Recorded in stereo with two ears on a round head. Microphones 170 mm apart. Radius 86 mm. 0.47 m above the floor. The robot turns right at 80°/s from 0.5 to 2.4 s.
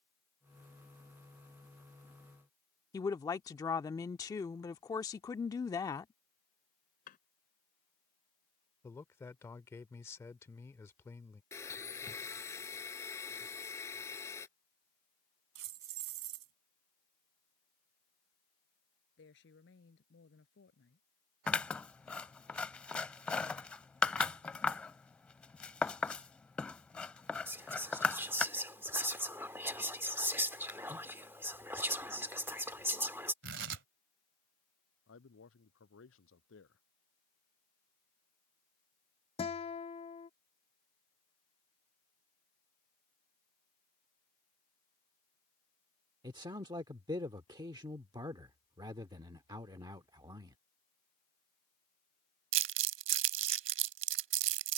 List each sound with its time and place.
2.9 s a woman speaking: 20° left (ahead or behind)
7.1 s a drawer: 50° left (ahead or behind)
8.8 s a man speaking: 15° left (ahead or behind)
11.5 s a blender: 15° left (ahead or behind)
15.6 s keys jangling: 80° right
19.2 s a woman speaking: 60° left (ahead or behind)
21.5 s scissors: 5° left (ahead or behind)
27.5 s whispering: 10° right (ahead or behind)
33.4 s tearing paper: 65° right (ahead or behind)
35.1 s a man speaking: 70° left (ahead or behind)
39.4 s a guitar: 30° left (ahead or behind)
46.2 s a man speaking: 20° right (ahead or behind)
52.5 s crumpling: 65° right (ahead or behind)